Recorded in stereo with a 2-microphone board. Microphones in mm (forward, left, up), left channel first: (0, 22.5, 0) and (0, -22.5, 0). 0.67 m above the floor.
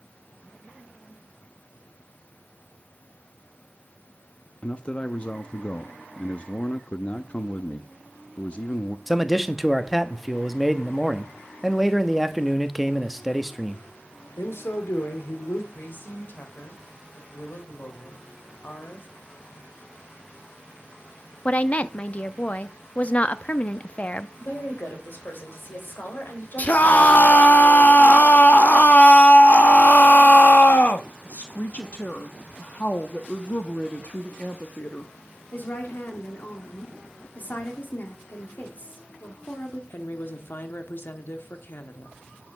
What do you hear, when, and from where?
4.6 s a man speaking: 30° left (ahead or behind), 0.5 m
9.1 s a man speaking: 5° right (ahead or behind), 0.8 m
14.4 s a man speaking: 70° left (ahead or behind), 1.6 m
15.7 s a woman speaking: 50° left (ahead or behind), 2.5 m
21.4 s a woman speaking: 35° left (ahead or behind), 0.6 m
24.4 s a woman speaking: 55° left (ahead or behind), 3.5 m
26.6 s a scream: 40° left (ahead or behind), 0.9 m
31.2 s a woman speaking: 35° left (ahead or behind), 0.8 m
35.5 s a woman speaking: 45° left (ahead or behind), 1.7 m
39.9 s a woman speaking: 55° left (ahead or behind), 1.4 m